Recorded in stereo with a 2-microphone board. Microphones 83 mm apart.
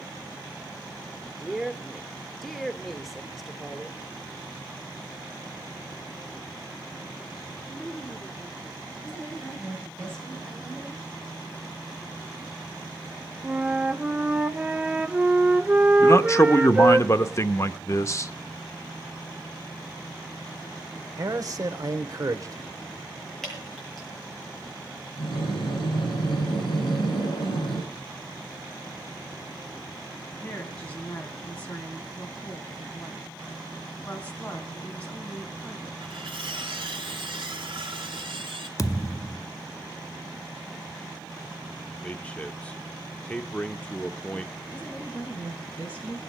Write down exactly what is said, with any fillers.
Dear me, dear me, said Mister Polly. Do not trouble your mind about a thing like this. Harris said I encouraged him. Marriage is a matter concerning the whole of life, whilst love is only a part of it. Mid-chips, tapering to a point. Is anybody going to kiss me?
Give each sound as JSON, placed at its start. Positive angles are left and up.
{"t": 1.4, "sound": "a woman speaking", "side_deg": 0, "distance_m": 1.2}
{"t": 7.7, "sound": "a woman speaking", "side_deg": -5, "distance_m": 1.2}
{"t": 9.0, "sound": "a woman speaking", "side_deg": -25, "distance_m": 8.0}
{"t": 13.4, "sound": "a flute", "side_deg": -15, "distance_m": 0.6}
{"t": 16.0, "sound": "a man speaking", "side_deg": 35, "distance_m": 0.8}
{"t": 21.2, "sound": "a man speaking", "side_deg": -45, "distance_m": 1.1}
{"t": 23.4, "sound": "dripping", "side_deg": 5, "distance_m": 9.0}
{"t": 25.2, "sound": "breathing", "side_deg": 65, "distance_m": 6.0}
{"t": 30.4, "sound": "a woman speaking", "side_deg": 15, "distance_m": 3.0}
{"t": 36.0, "sound": "cutlery clinking", "side_deg": -80, "distance_m": 1.3}
{"t": 38.8, "sound": "a thud", "side_deg": 45, "distance_m": 0.7}
{"t": 42.0, "sound": "a man speaking", "side_deg": 15, "distance_m": 0.7}
{"t": 44.7, "sound": "a woman speaking", "side_deg": 20, "distance_m": 6.5}